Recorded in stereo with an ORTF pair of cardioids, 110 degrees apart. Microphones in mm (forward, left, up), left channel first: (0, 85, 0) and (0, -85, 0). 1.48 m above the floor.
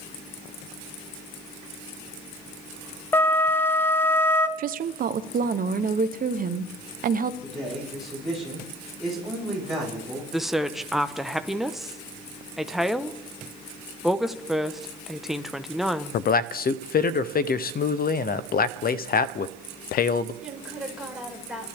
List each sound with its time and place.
3.1 s a flute: 15° left, 0.9 m
4.6 s a woman speaking: 60° right, 0.9 m
7.4 s a man speaking: straight ahead, 7.5 m
10.3 s a woman speaking: straight ahead, 1.0 m
16.1 s a man speaking: 65° left, 0.6 m
20.4 s a woman speaking: 5° right, 5 m